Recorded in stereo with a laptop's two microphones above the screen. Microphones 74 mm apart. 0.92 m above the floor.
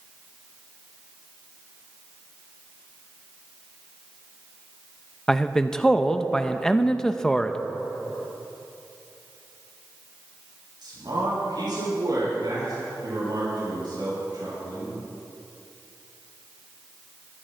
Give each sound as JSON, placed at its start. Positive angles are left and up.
{"t": 5.3, "sound": "a man speaking", "side_deg": 10, "distance_m": 0.8}
{"t": 10.8, "sound": "a man speaking", "side_deg": -70, "distance_m": 6.5}